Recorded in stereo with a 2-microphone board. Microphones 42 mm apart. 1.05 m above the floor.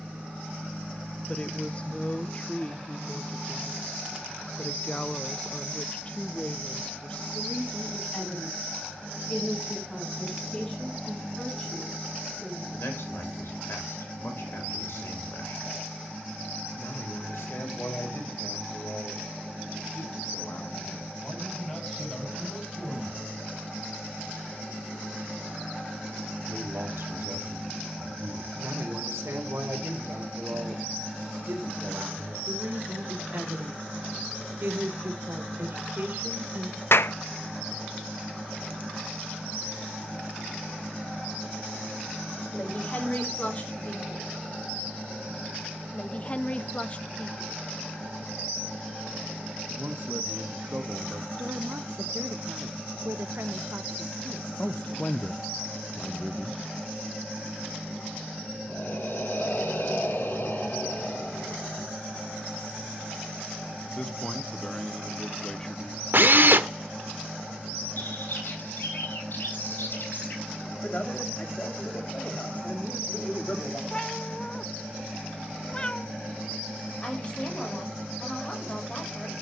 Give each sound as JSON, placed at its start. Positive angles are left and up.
{"t": 1.3, "sound": "a woman speaking", "side_deg": 30, "distance_m": 0.5}
{"t": 7.3, "sound": "a woman speaking", "side_deg": 15, "distance_m": 7.5}
{"t": 12.7, "sound": "a man speaking", "side_deg": 75, "distance_m": 5.0}
{"t": 16.7, "sound": "a man speaking", "side_deg": 80, "distance_m": 4.5}
{"t": 21.2, "sound": "a man speaking", "side_deg": 15, "distance_m": 9.0}
{"t": 26.5, "sound": "a man speaking", "side_deg": -65, "distance_m": 5.0}
{"t": 28.6, "sound": "a man speaking", "side_deg": -80, "distance_m": 3.5}
{"t": 32.5, "sound": "a woman speaking", "side_deg": -50, "distance_m": 3.5}
{"t": 36.9, "sound": "a clap", "side_deg": 70, "distance_m": 0.6}
{"t": 42.5, "sound": "a woman speaking", "side_deg": 35, "distance_m": 6.0}
{"t": 45.9, "sound": "a woman speaking", "side_deg": 35, "distance_m": 0.6}
{"t": 49.7, "sound": "a man speaking", "side_deg": -50, "distance_m": 1.6}
{"t": 51.4, "sound": "a woman speaking", "side_deg": -65, "distance_m": 0.9}
{"t": 54.6, "sound": "a man speaking", "side_deg": 40, "distance_m": 0.5}
{"t": 58.7, "sound": "breathing", "side_deg": 60, "distance_m": 4.5}
{"t": 63.8, "sound": "a man speaking", "side_deg": 15, "distance_m": 1.6}
{"t": 66.1, "sound": "a drill", "side_deg": -55, "distance_m": 1.3}
{"t": 68.0, "sound": "a bird", "side_deg": 60, "distance_m": 5.5}
{"t": 70.8, "sound": "a man speaking", "side_deg": 40, "distance_m": 6.0}
{"t": 73.9, "sound": "a cat meowing", "side_deg": 25, "distance_m": 0.5}
{"t": 77.0, "sound": "a woman speaking", "side_deg": 25, "distance_m": 5.5}